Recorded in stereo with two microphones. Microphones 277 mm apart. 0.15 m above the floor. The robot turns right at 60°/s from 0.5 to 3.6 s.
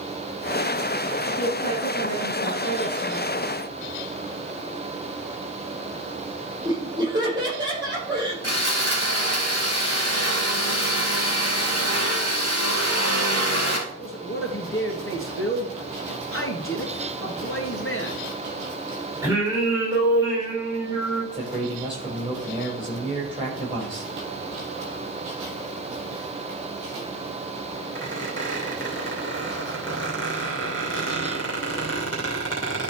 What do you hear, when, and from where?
1.4 s a woman speaking: 160° right, 5 m; by 3.3 s 45° right, 5 m
6.7 s laughter: 15° right (ahead or behind), 5 m
8.4 s sawing: 65° left (ahead or behind), 2.5 m
13.9 s a man speaking: 50° left (ahead or behind), 2 m
19.2 s singing: 10° right (ahead or behind), 5.5 m
21.3 s a man speaking: 20° right (ahead or behind), 4.5 m
27.9 s a squeak: 60° left (ahead or behind), 2.5 m